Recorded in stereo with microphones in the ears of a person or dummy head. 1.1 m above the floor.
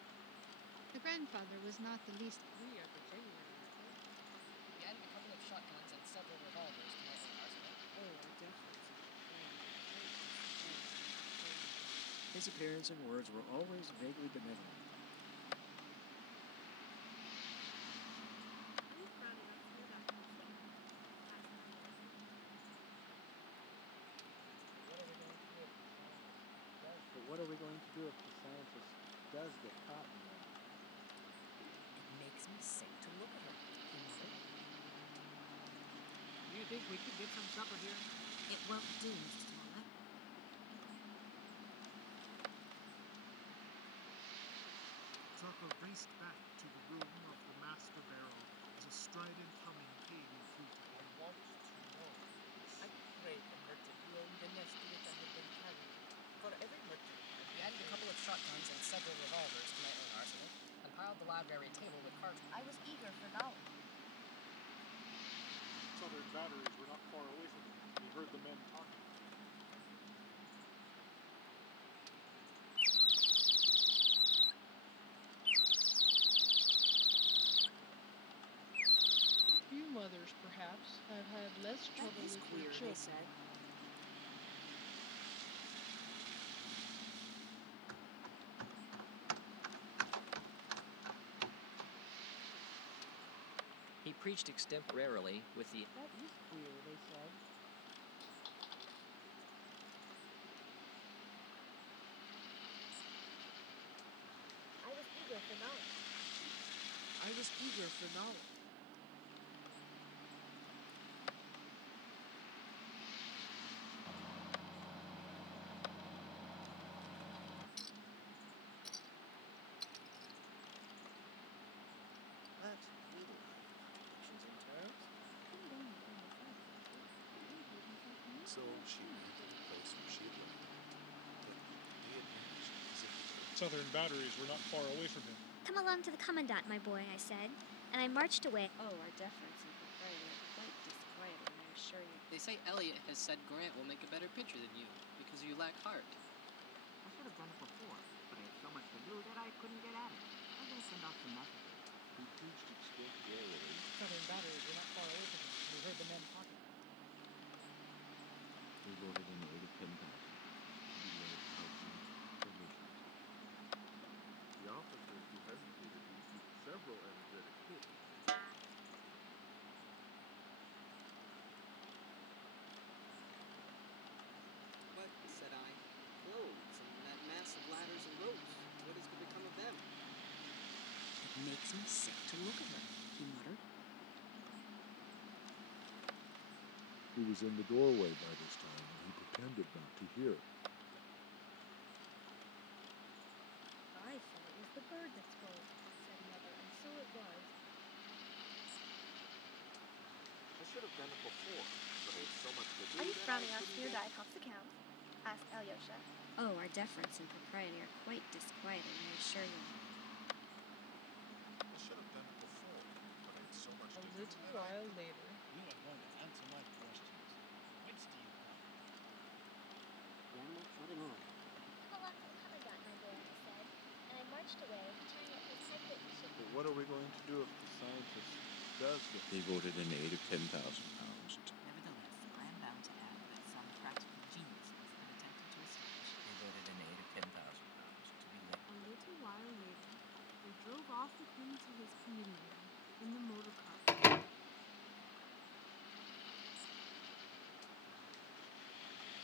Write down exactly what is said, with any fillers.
The grandfather was not the least... We are the genuine. He added a couple of shotguns and several revolvers to his arsenal. Oh, I definitely. His appearance and words were always vaguely benevolent. But what are we going to do if the scientist does get caught in that? It makes me sick to look at her. Do you think we could get some supper here? It won't do, Mister Toller. Zarko raced back to the room of the Master Barrel as a strident humming came in fruit. I want to know. I pray the merchant who owned the nest to which I had been carried. For every merchant, he added a couple of shotguns and several revolvers to my own arsenal, and piled the library table with cartridges. I was eager for knowledge. Southern batteries were not far away from him. He heard the men talking. You mothers, perhaps, have had less trouble with your children. Said. He preached extemporarily with the... That is queer, they said. I was eager for knowledge. I was eager for knowledge. That's really in terms. So she went to the place where she had left him. But he had vanished as if the Southern batteries were not far away from him. Come along to the Commandant, my boy, I said, and I marched away. Oh, our deference and propriety are quite disquieting, I assure you. They say Elliot has said Grant will make a better pitcher than you, because you lack heart. I should have done it before, but I had so much to do that I couldn't get at it. I'm going to send off some messages. He preached extemporarily. Southern batteries were not far away from him. We heard the men talking. We voted in aid of ten thousand. We laid out provisions. The officers who hesitated received several energetic hits. What, said I, clothes and that mass of ladders and ropes. What is to become of them? It makes me sick to look at her, he muttered. He was in the doorway by this time, and he pretended not to hear. I said it was the bird that spoke, said Mother, and so it was. I should have done it before, but I had so much to do. Are you frowning on your Dyakov's account? Asked Alyosha. Oh, our deference and propriety are quite disquieting, I assure you. I should have done it before, but I had so much to do. A little while later. You are going to answer my questions. Whence do you come? Grandma trotting on. Come along to the Commandant, my boy, I said, and I marched away, tying up his head that you should... But what are we going to do if the scientist does get... They voted an aid of ten thousand pounds. Nevertheless, I am bound to add that some practical geniuses have attempted to establish... They voted an aid of ten thousand pounds to be left. A little while later, they drove off with him to his committee room in the motor car.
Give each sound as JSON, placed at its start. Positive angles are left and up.
{"t": 0.9, "sound": "a woman speaking", "side_deg": -55}
{"t": 2.5, "sound": "a woman speaking", "side_deg": 55}
{"t": 4.8, "sound": "a man speaking", "side_deg": 45}
{"t": 8.0, "sound": "a woman speaking", "side_deg": 50}
{"t": 12.3, "sound": "a man speaking", "side_deg": 60}
{"t": 18.9, "sound": "a woman speaking", "side_deg": 40}
{"t": 24.8, "sound": "a man speaking", "side_deg": -50}
{"t": 27.1, "sound": "a man speaking", "side_deg": 25}
{"t": 32.0, "sound": "a woman speaking", "side_deg": 55}
{"t": 36.5, "sound": "a man speaking", "side_deg": 10}
{"t": 38.5, "sound": "a woman speaking", "side_deg": 85}
{"t": 45.4, "sound": "a man speaking", "side_deg": -75}
{"t": 50.9, "sound": "a man speaking", "side_deg": -25}
{"t": 52.8, "sound": "a woman speaking", "side_deg": 60}
{"t": 57.5, "sound": "a man speaking", "side_deg": 75}
{"t": 62.5, "sound": "a woman speaking", "side_deg": 10}
{"t": 66.0, "sound": "a man speaking", "side_deg": 25}
{"t": 72.8, "sound": "a bird", "side_deg": 15}
{"t": 79.7, "sound": "a woman speaking", "side_deg": 0}
{"t": 82.0, "sound": "a woman speaking", "side_deg": -55}
{"t": 87.9, "sound": "running footsteps", "side_deg": -65}
{"t": 94.0, "sound": "a man speaking", "side_deg": 65}
{"t": 96.0, "sound": "a woman speaking", "side_deg": 5}
{"t": 98.2, "sound": "a dropped coin", "side_deg": 85}
{"t": 104.8, "sound": "a woman speaking", "side_deg": -15}
{"t": 107.2, "sound": "a woman speaking", "side_deg": -45}
{"t": 114.0, "sound": "a microwave", "side_deg": -5}
{"t": 117.8, "sound": "a clink", "side_deg": 10}
{"t": 122.6, "sound": "a man speaking", "side_deg": -50}
{"t": 125.5, "sound": "a woman speaking", "side_deg": 20}
{"t": 128.5, "sound": "a man speaking", "side_deg": -75}
{"t": 133.6, "sound": "a man speaking", "side_deg": 30}
{"t": 135.7, "sound": "a woman speaking", "side_deg": 60}
{"t": 138.8, "sound": "a woman speaking", "side_deg": 25}
{"t": 142.3, "sound": "a man speaking", "side_deg": 80}
{"t": 147.1, "sound": "a man speaking", "side_deg": -5}
{"t": 152.2, "sound": "a man speaking", "side_deg": -60}
{"t": 154.0, "sound": "a man speaking", "side_deg": -40}
{"t": 158.8, "sound": "a man speaking", "side_deg": 40}
{"t": 164.6, "sound": "a man speaking", "side_deg": -10}
{"t": 168.3, "sound": "a snare drum", "side_deg": -60}
{"t": 174.9, "sound": "a man speaking", "side_deg": -45}
{"t": 181.2, "sound": "a woman speaking", "side_deg": 50}
{"t": 187.2, "sound": "a man speaking", "side_deg": 80}
{"t": 193.9, "sound": "a woman speaking", "side_deg": 5}
{"t": 200.6, "sound": "a man speaking", "side_deg": 20}
{"t": 203.0, "sound": "a woman speaking", "side_deg": 10}
{"t": 206.4, "sound": "a woman speaking", "side_deg": 50}
{"t": 211.7, "sound": "a man speaking", "side_deg": -75}
{"t": 213.9, "sound": "a woman speaking", "side_deg": 0}
{"t": 215.5, "sound": "a man speaking", "side_deg": -40}
{"t": 220.3, "sound": "a man speaking", "side_deg": -5}
{"t": 221.8, "sound": "a woman speaking", "side_deg": 20}
{"t": 226.4, "sound": "a man speaking", "side_deg": 85}
{"t": 229.3, "sound": "a man speaking", "side_deg": 35}
{"t": 231.6, "sound": "a man speaking", "side_deg": 85}
{"t": 236.2, "sound": "a man speaking", "side_deg": -45}
{"t": 238.7, "sound": "a woman speaking", "side_deg": 20}
{"t": 243.9, "sound": "a door slam", "side_deg": 10}